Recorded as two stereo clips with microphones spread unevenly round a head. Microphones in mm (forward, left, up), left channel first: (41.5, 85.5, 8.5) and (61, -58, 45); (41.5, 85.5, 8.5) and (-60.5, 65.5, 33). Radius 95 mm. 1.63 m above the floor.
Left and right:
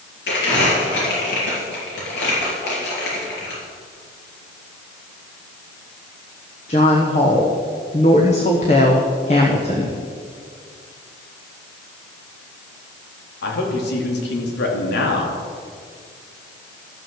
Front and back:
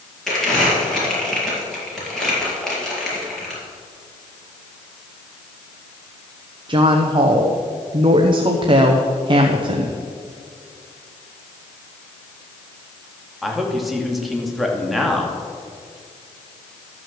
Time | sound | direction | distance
0.3 | crumpling | 100° left | 5 m
6.7 | a woman speaking | 160° left | 1.0 m
13.4 | a man speaking | 105° left | 2.5 m